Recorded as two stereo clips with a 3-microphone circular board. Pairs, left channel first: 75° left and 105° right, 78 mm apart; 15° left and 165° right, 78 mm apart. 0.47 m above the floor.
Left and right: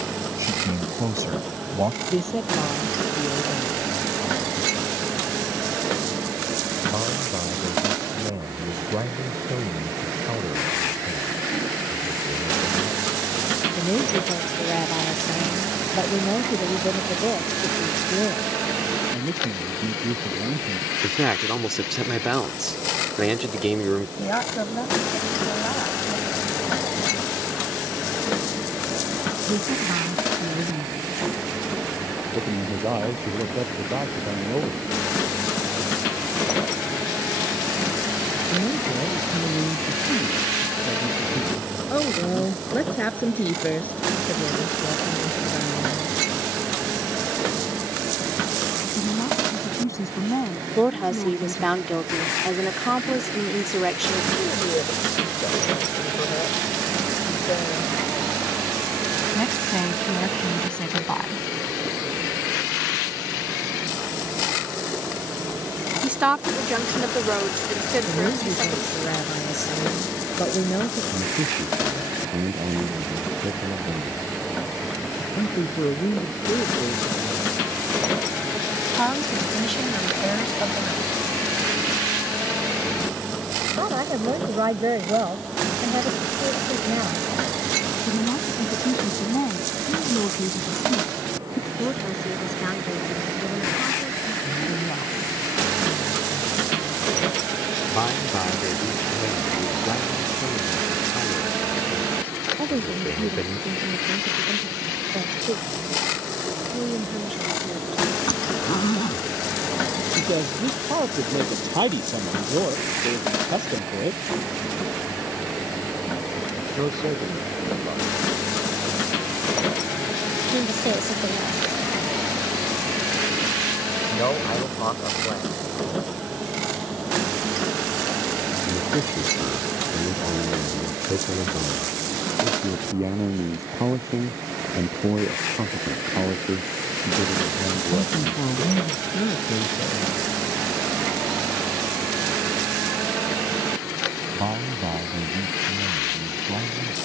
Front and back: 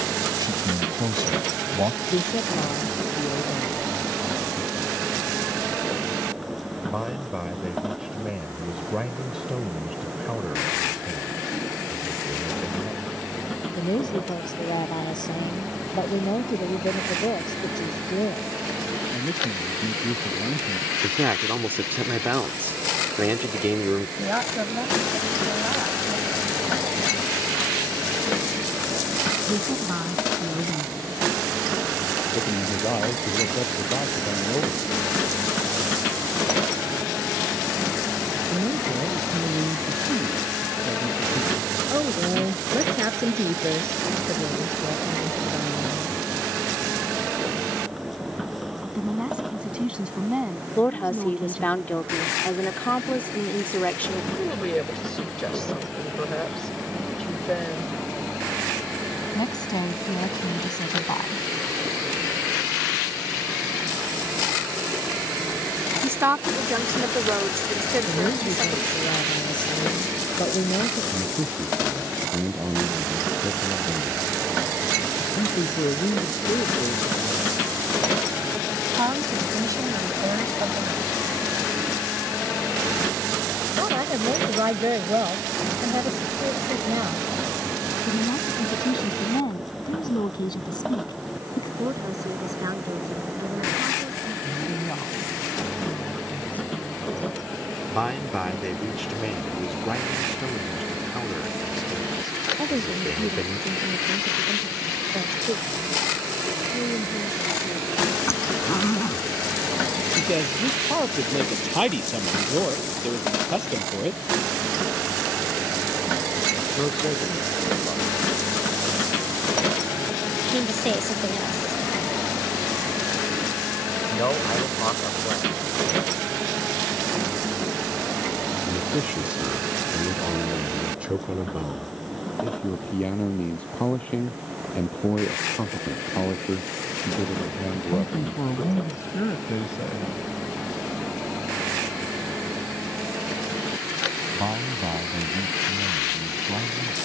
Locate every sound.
0.4 s a man speaking: 145° right
2.1 s a woman speaking: 10° right
6.9 s a man speaking: 85° right
13.8 s a woman speaking: 10° right
19.1 s a man speaking: 70° right
21.0 s a man speaking: straight behind
24.2 s a woman speaking: 130° left
29.5 s a woman speaking: 95° right
32.4 s a man speaking: 45° right
38.5 s a man speaking: 160° left
41.9 s a woman speaking: 145° left
48.8 s a woman speaking: 120° left
50.8 s a woman speaking: 25° right
54.4 s a woman speaking: 95° left
59.4 s a woman speaking: 5° right
66.0 s a woman speaking: 165° right
68.1 s a woman speaking: 25° left
71.1 s a man speaking: 100° right
75.2 s a man speaking: 30° left
78.9 s a woman speaking: 160° left
83.8 s a woman speaking: 130° right
87.9 s a woman speaking: 35° left
91.8 s a woman speaking: 155° left
94.4 s a woman speaking: 85° left
97.9 s a man speaking: 110° left
102.6 s a woman speaking: 110° right
106.7 s a woman speaking: 15° right
108.3 s a zipper: 65° left
110.2 s a man speaking: 80° right
116.8 s a man speaking: 75° right
120.5 s a woman speaking: 75° right
123.9 s a man speaking: 55° left
128.7 s a man speaking: 100° right
132.4 s a man speaking: 60° right
137.7 s a man speaking: 60° left
144.3 s a man speaking: 105° right